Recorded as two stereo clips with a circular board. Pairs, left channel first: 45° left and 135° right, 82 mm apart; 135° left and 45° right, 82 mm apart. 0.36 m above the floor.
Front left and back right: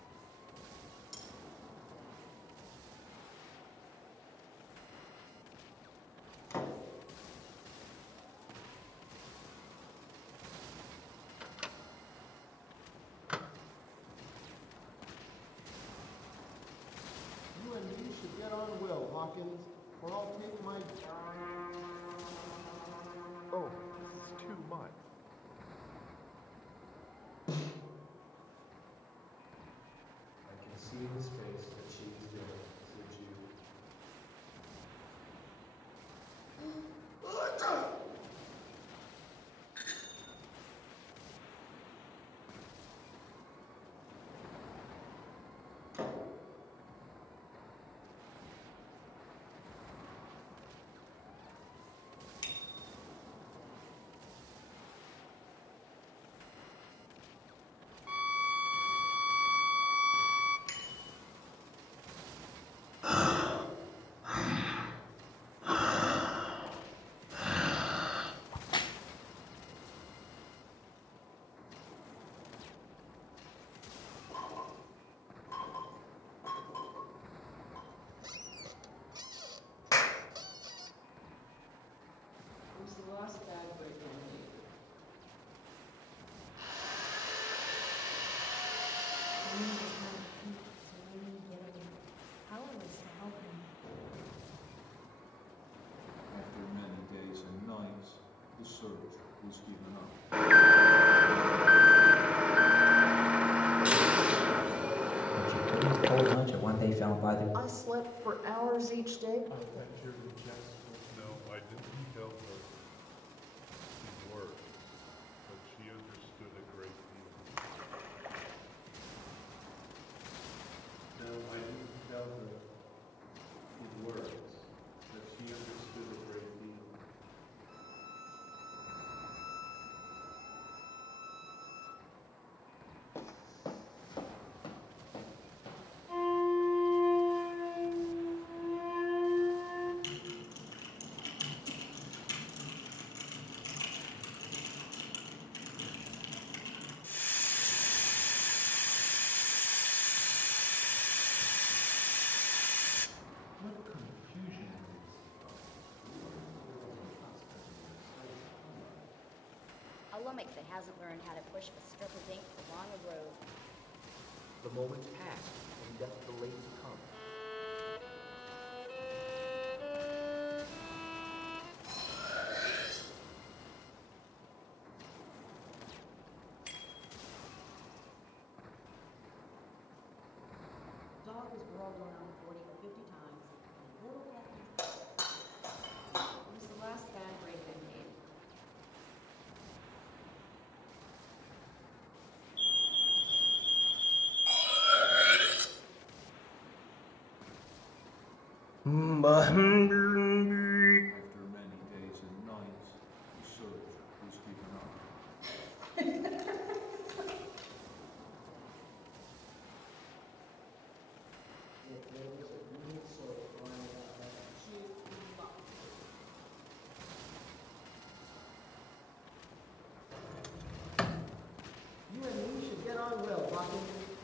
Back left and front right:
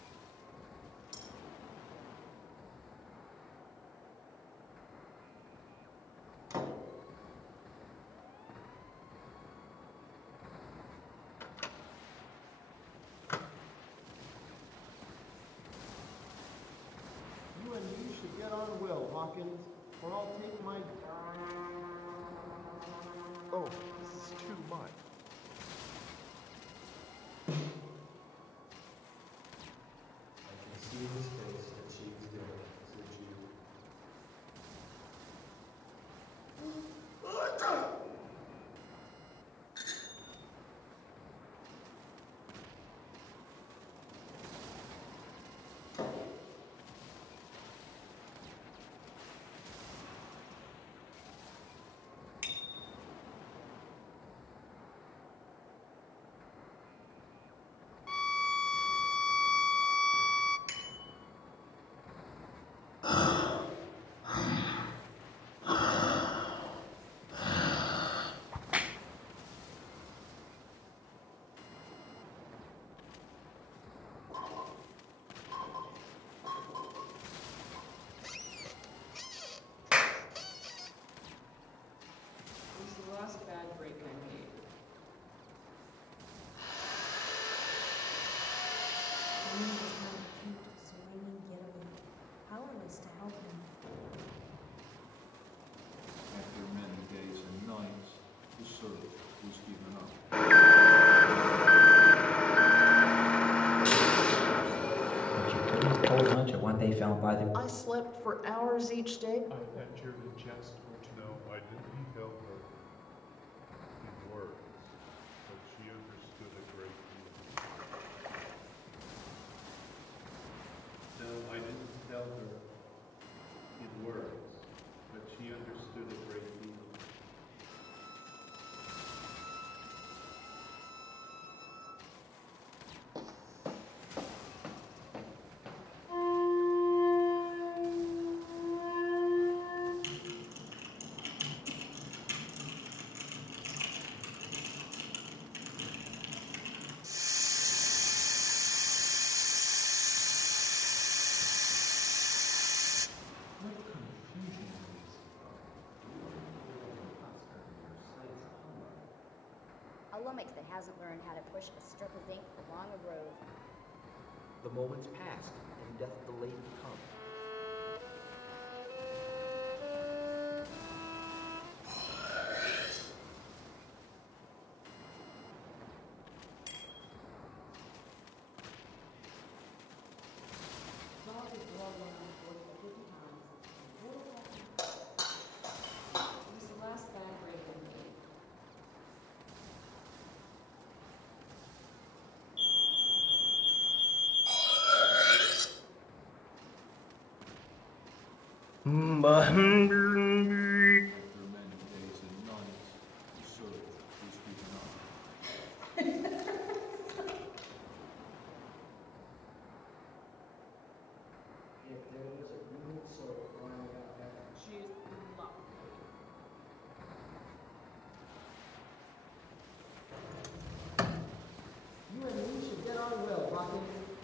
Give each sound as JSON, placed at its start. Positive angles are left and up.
{"t": 1.1, "sound": "cutlery clinking", "azimuth_deg": -50, "distance_m": 7.0}
{"t": 6.5, "sound": "a door slam", "azimuth_deg": -10, "distance_m": 2.0}
{"t": 11.4, "sound": "a microwave", "azimuth_deg": 160, "distance_m": 0.7}
{"t": 17.6, "sound": "a man speaking", "azimuth_deg": 10, "distance_m": 2.5}
{"t": 21.0, "sound": "a trumpet", "azimuth_deg": -5, "distance_m": 7.5}
{"t": 23.5, "sound": "a man speaking", "azimuth_deg": 40, "distance_m": 0.8}
{"t": 27.5, "sound": "a snare drum", "azimuth_deg": 15, "distance_m": 4.0}
{"t": 30.5, "sound": "a man speaking", "azimuth_deg": 0, "distance_m": 7.0}
{"t": 36.6, "sound": "a sneeze", "azimuth_deg": 80, "distance_m": 4.0}
{"t": 39.8, "sound": "a bicycle bell", "azimuth_deg": 110, "distance_m": 4.0}
{"t": 45.9, "sound": "a door slam", "azimuth_deg": 170, "distance_m": 4.0}
{"t": 52.4, "sound": "a bicycle bell", "azimuth_deg": 15, "distance_m": 2.0}
{"t": 58.1, "sound": "a violin", "azimuth_deg": -160, "distance_m": 0.6}
{"t": 60.7, "sound": "a bicycle bell", "azimuth_deg": 5, "distance_m": 2.5}
{"t": 63.0, "sound": "a gasp", "azimuth_deg": 145, "distance_m": 1.5}
{"t": 68.5, "sound": "a crack", "azimuth_deg": 30, "distance_m": 0.6}
{"t": 74.3, "sound": "knocking", "azimuth_deg": -10, "distance_m": 7.5}
{"t": 77.9, "sound": "a squeak", "azimuth_deg": -135, "distance_m": 0.7}
{"t": 79.9, "sound": "a clap", "azimuth_deg": 25, "distance_m": 1.3}
{"t": 82.7, "sound": "a woman speaking", "azimuth_deg": 50, "distance_m": 5.5}
{"t": 86.6, "sound": "a drill", "azimuth_deg": -175, "distance_m": 6.5}
{"t": 89.4, "sound": "a woman speaking", "azimuth_deg": 105, "distance_m": 2.5}
{"t": 93.8, "sound": "an explosion", "azimuth_deg": 65, "distance_m": 7.0}
{"t": 96.3, "sound": "a man speaking", "azimuth_deg": 20, "distance_m": 3.0}
{"t": 100.3, "sound": "an alarm", "azimuth_deg": -175, "distance_m": 0.7}
{"t": 105.4, "sound": "a man speaking", "azimuth_deg": 70, "distance_m": 2.0}
{"t": 107.5, "sound": "a woman speaking", "azimuth_deg": -140, "distance_m": 1.7}
{"t": 109.5, "sound": "a woman speaking", "azimuth_deg": 45, "distance_m": 2.0}
{"t": 111.1, "sound": "a man speaking", "azimuth_deg": 105, "distance_m": 1.1}
{"t": 117.6, "sound": "a splash", "azimuth_deg": -85, "distance_m": 1.8}
{"t": 121.2, "sound": "a man speaking", "azimuth_deg": 70, "distance_m": 5.5}
{"t": 127.7, "sound": "a violin", "azimuth_deg": -55, "distance_m": 4.5}
{"t": 133.2, "sound": "footsteps", "azimuth_deg": -15, "distance_m": 0.8}
{"t": 136.1, "sound": "a flute", "azimuth_deg": 145, "distance_m": 3.0}
{"t": 140.0, "sound": "typing on a keyboard", "azimuth_deg": 10, "distance_m": 3.5}
{"t": 147.0, "sound": "a hiss", "azimuth_deg": -15, "distance_m": 0.7}
{"t": 153.6, "sound": "a man speaking", "azimuth_deg": -70, "distance_m": 3.5}
{"t": 156.0, "sound": "a man speaking", "azimuth_deg": 70, "distance_m": 5.5}
{"t": 160.1, "sound": "a woman speaking", "azimuth_deg": 115, "distance_m": 1.0}
{"t": 164.6, "sound": "a man speaking", "azimuth_deg": 175, "distance_m": 1.4}
{"t": 167.1, "sound": "a violin", "azimuth_deg": -50, "distance_m": 0.6}
{"t": 171.8, "sound": "cutlery clinking", "azimuth_deg": -100, "distance_m": 8.5}
{"t": 176.7, "sound": "a bicycle bell", "azimuth_deg": -60, "distance_m": 7.5}
{"t": 181.2, "sound": "a woman speaking", "azimuth_deg": 125, "distance_m": 4.0}
{"t": 184.8, "sound": "breaking glass", "azimuth_deg": 95, "distance_m": 4.0}
{"t": 186.5, "sound": "a woman speaking", "azimuth_deg": 120, "distance_m": 4.0}
{"t": 192.6, "sound": "a fire alarm", "azimuth_deg": 10, "distance_m": 2.5}
{"t": 194.5, "sound": "cutlery clinking", "azimuth_deg": 160, "distance_m": 1.1}
{"t": 198.8, "sound": "singing", "azimuth_deg": 70, "distance_m": 0.6}
{"t": 201.1, "sound": "a man speaking", "azimuth_deg": -10, "distance_m": 3.0}
{"t": 205.4, "sound": "a giggle", "azimuth_deg": -175, "distance_m": 4.0}
{"t": 211.8, "sound": "a man speaking", "azimuth_deg": -160, "distance_m": 7.0}
{"t": 214.6, "sound": "a woman speaking", "azimuth_deg": -120, "distance_m": 3.5}
{"t": 220.1, "sound": "a sliding door", "azimuth_deg": -30, "distance_m": 1.3}
{"t": 222.1, "sound": "a man speaking", "azimuth_deg": 160, "distance_m": 3.5}